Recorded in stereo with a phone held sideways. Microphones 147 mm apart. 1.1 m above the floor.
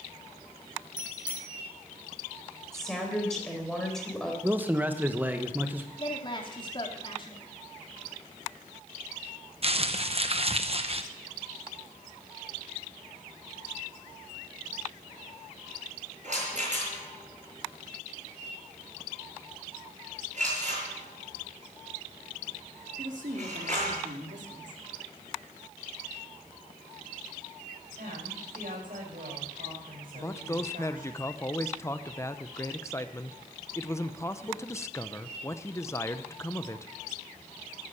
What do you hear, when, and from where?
1.0 s a bicycle bell: 30° right (ahead or behind), 4 m
2.7 s a woman speaking: 5° left (ahead or behind), 4 m
4.4 s a man speaking: 10° right (ahead or behind), 1.3 m
6.0 s a woman speaking: 35° left (ahead or behind), 3 m
9.6 s crumpling: 40° right (ahead or behind), 1.0 m
16.2 s a rattle: 55° right (ahead or behind), 8 m
23.0 s a woman speaking: 60° right (ahead or behind), 2.5 m
28.0 s a woman speaking: 70° right (ahead or behind), 6 m
30.1 s a man speaking: 20° left (ahead or behind), 0.8 m